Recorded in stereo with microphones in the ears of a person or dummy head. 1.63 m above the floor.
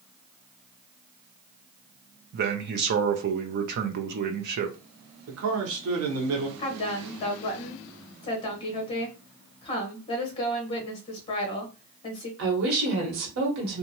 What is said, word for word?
Then he sorrowfully returned to his waiting ship. The car stood in the middle. Have done, thou glutton, said Don Quixote. Come, let us go and witness this bridal, and see. I wish you hadn't spoken to me.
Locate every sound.
2.3 s a man speaking: 50° right (ahead or behind), 0.6 m
5.3 s a man speaking: 75° right (ahead or behind), 0.9 m
6.6 s a woman speaking: 25° left (ahead or behind), 1.0 m
12.4 s a woman speaking: 70° right (ahead or behind), 1.3 m